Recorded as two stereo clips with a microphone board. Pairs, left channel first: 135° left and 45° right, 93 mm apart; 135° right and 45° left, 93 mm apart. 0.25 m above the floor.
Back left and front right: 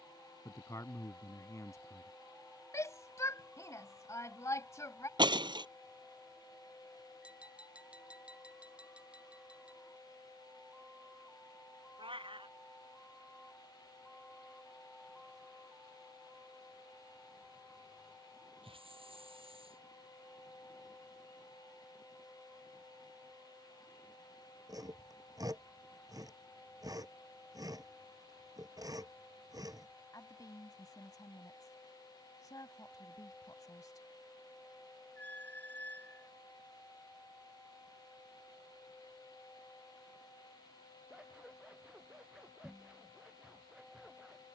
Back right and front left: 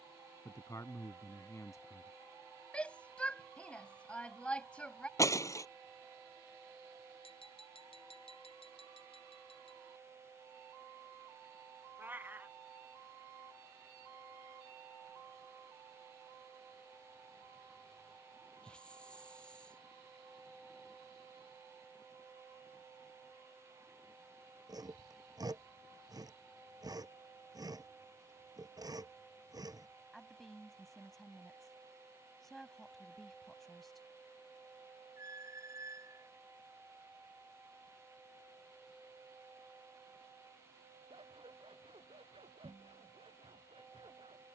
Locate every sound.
0.5 s a man speaking: straight behind
2.7 s a shout: 160° left
5.2 s breaking glass: 80° right
7.2 s tapping: 120° right
12.0 s a cat meowing: 25° right
18.6 s a hiss: 55° right
24.7 s sawing: straight ahead
30.1 s a woman speaking: 140° left
35.2 s a squeak: 75° left
41.1 s scissors: 35° left